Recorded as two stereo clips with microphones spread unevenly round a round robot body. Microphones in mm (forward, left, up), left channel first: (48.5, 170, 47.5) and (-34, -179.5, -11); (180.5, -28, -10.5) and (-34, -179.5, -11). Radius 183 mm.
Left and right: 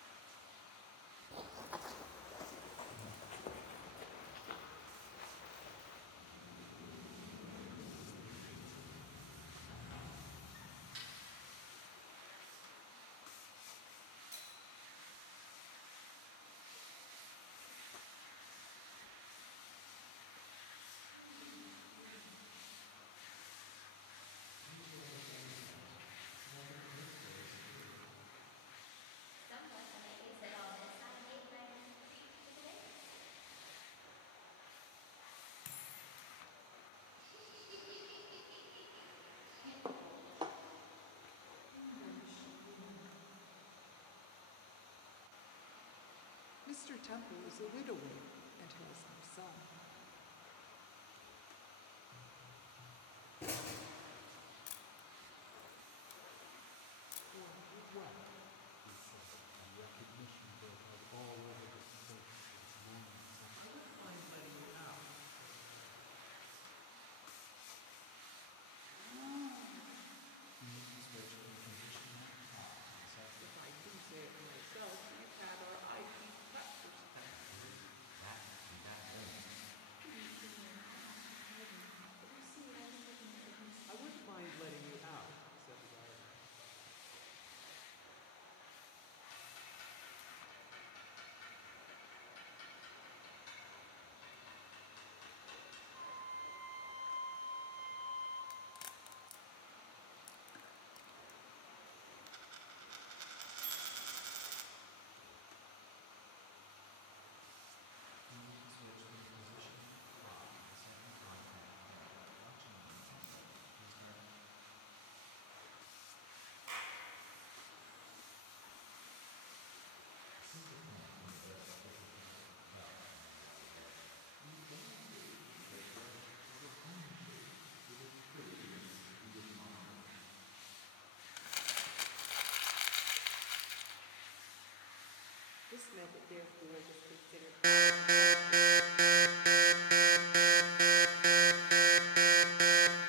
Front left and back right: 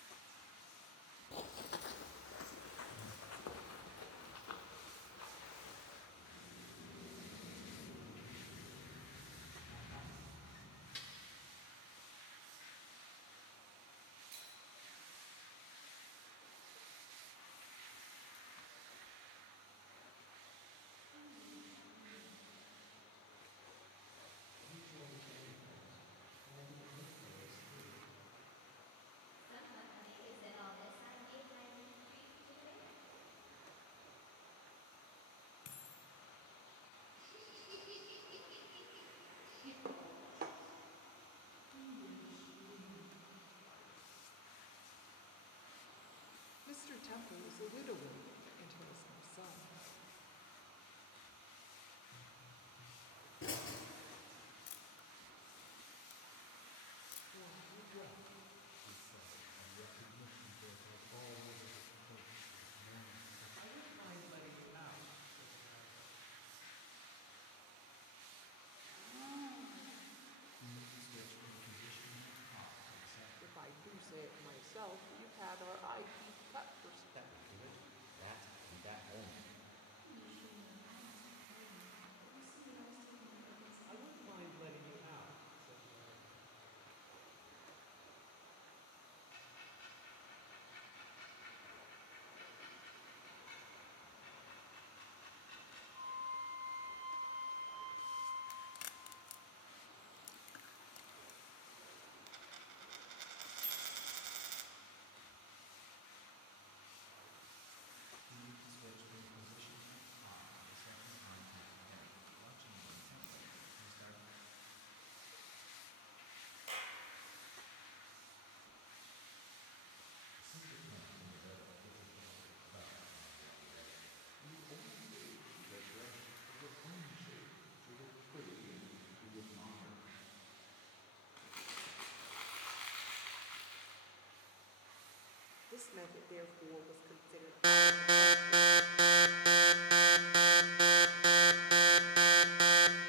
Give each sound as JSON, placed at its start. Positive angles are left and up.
{"t": 1.3, "sound": "running footsteps", "azimuth_deg": -30, "distance_m": 0.6}
{"t": 6.1, "sound": "a sliding door", "azimuth_deg": 40, "distance_m": 4.5}
{"t": 10.9, "sound": "a snare drum", "azimuth_deg": -50, "distance_m": 6.0}
{"t": 14.3, "sound": "breaking glass", "azimuth_deg": 175, "distance_m": 3.5}
{"t": 21.1, "sound": "a woman speaking", "azimuth_deg": -100, "distance_m": 5.0}
{"t": 24.6, "sound": "a man speaking", "azimuth_deg": 120, "distance_m": 7.0}
{"t": 29.4, "sound": "a woman speaking", "azimuth_deg": 85, "distance_m": 7.5}
{"t": 35.6, "sound": "a dropped coin", "azimuth_deg": 45, "distance_m": 1.9}
{"t": 37.2, "sound": "laughter", "azimuth_deg": -85, "distance_m": 3.0}
{"t": 39.9, "sound": "dishes clattering", "azimuth_deg": -160, "distance_m": 0.6}
{"t": 41.7, "sound": "a woman speaking", "azimuth_deg": 100, "distance_m": 5.0}
{"t": 46.7, "sound": "a woman speaking", "azimuth_deg": 20, "distance_m": 1.0}
{"t": 52.1, "sound": "a pop", "azimuth_deg": -5, "distance_m": 2.5}
{"t": 54.7, "sound": "a camera shutter", "azimuth_deg": 35, "distance_m": 0.9}
{"t": 57.3, "sound": "a man speaking", "azimuth_deg": 40, "distance_m": 1.0}
{"t": 63.6, "sound": "a man speaking", "azimuth_deg": -150, "distance_m": 2.0}
{"t": 68.9, "sound": "a blender", "azimuth_deg": -105, "distance_m": 1.4}
{"t": 70.6, "sound": "a man speaking", "azimuth_deg": 15, "distance_m": 3.0}
{"t": 73.4, "sound": "a woman speaking", "azimuth_deg": -75, "distance_m": 1.1}
{"t": 77.1, "sound": "a man speaking", "azimuth_deg": -85, "distance_m": 1.7}
{"t": 80.0, "sound": "a woman speaking", "azimuth_deg": -170, "distance_m": 1.8}
{"t": 83.9, "sound": "a man speaking", "azimuth_deg": 170, "distance_m": 1.3}
{"t": 89.3, "sound": "ticking", "azimuth_deg": 120, "distance_m": 6.0}
{"t": 95.9, "sound": "a flute", "azimuth_deg": -140, "distance_m": 3.5}
{"t": 98.5, "sound": "a crack", "azimuth_deg": 0, "distance_m": 0.7}
{"t": 102.3, "sound": "a dropped coin", "azimuth_deg": -150, "distance_m": 1.0}
{"t": 103.6, "sound": "a microwave", "azimuth_deg": -95, "distance_m": 2.0}
{"t": 108.3, "sound": "a man speaking", "azimuth_deg": -140, "distance_m": 2.5}
{"t": 113.2, "sound": "a ringtone", "azimuth_deg": 25, "distance_m": 1.1}
{"t": 116.7, "sound": "a clap", "azimuth_deg": -80, "distance_m": 2.0}
{"t": 120.4, "sound": "a man speaking", "azimuth_deg": -145, "distance_m": 2.0}
{"t": 124.4, "sound": "a man speaking", "azimuth_deg": -45, "distance_m": 5.5}
{"t": 131.4, "sound": "crumpling", "azimuth_deg": 120, "distance_m": 1.0}
{"t": 135.7, "sound": "a woman speaking", "azimuth_deg": -75, "distance_m": 1.0}
{"t": 137.6, "sound": "an alarm", "azimuth_deg": -90, "distance_m": 0.5}